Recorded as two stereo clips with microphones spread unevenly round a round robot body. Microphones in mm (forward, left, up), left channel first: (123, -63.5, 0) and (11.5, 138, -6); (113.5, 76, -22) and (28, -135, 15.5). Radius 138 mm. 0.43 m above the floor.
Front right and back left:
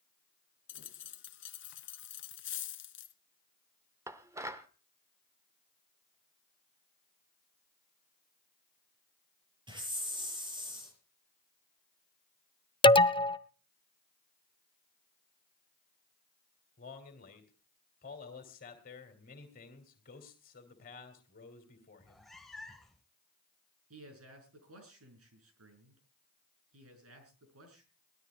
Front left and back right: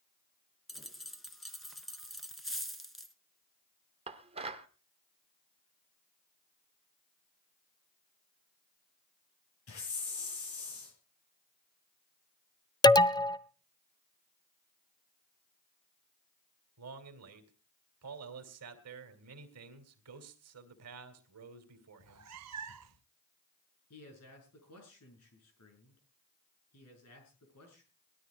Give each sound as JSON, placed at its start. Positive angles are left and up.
{"t": 0.7, "sound": "a dropped coin", "azimuth_deg": -25, "distance_m": 1.3}
{"t": 4.1, "sound": "dishes clattering", "azimuth_deg": -175, "distance_m": 0.6}
{"t": 9.7, "sound": "a hiss", "azimuth_deg": 50, "distance_m": 6.5}
{"t": 12.8, "sound": "an alarm", "azimuth_deg": 5, "distance_m": 0.7}
{"t": 16.8, "sound": "a man speaking", "azimuth_deg": -120, "distance_m": 2.5}
{"t": 22.0, "sound": "a cat meowing", "azimuth_deg": -150, "distance_m": 0.6}
{"t": 23.9, "sound": "a man speaking", "azimuth_deg": 100, "distance_m": 6.0}